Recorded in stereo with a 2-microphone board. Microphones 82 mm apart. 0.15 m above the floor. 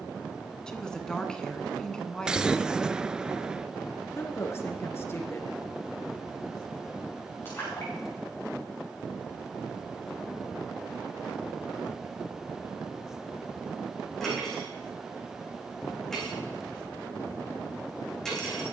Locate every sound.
0.7 s a woman speaking: 10° left (ahead or behind), 1.6 m
2.2 s an explosion: 10° right (ahead or behind), 0.5 m
4.2 s a woman speaking: 30° left (ahead or behind), 2.5 m
7.5 s a splash: 30° left (ahead or behind), 7.5 m
14.2 s cutlery clinking: 5° left (ahead or behind), 6 m